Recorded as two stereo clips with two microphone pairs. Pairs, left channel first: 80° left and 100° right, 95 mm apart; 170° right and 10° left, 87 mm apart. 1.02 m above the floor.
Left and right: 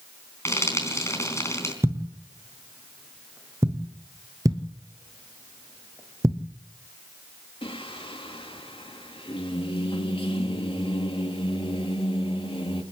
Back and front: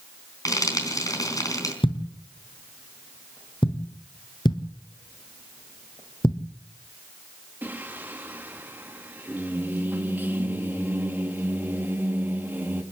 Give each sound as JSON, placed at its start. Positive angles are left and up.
{"t": 0.5, "sound": "frying", "azimuth_deg": 140, "distance_m": 4.0}
{"t": 1.8, "sound": "a thud", "azimuth_deg": -160, "distance_m": 3.5}
{"t": 4.5, "sound": "a thud", "azimuth_deg": -150, "distance_m": 2.0}
{"t": 7.6, "sound": "singing", "azimuth_deg": 75, "distance_m": 2.0}